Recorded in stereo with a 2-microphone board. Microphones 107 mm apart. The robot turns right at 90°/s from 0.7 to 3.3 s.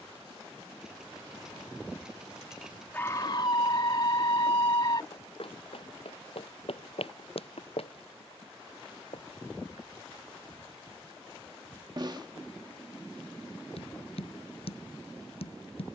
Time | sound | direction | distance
2.9 | a scream | 20° left | ?
5.1 | running footsteps | 60° left (ahead or behind) | ?
12.0 | a snare drum | 40° right (ahead or behind) | ?
13.8 | tapping | 65° left (ahead or behind) | ?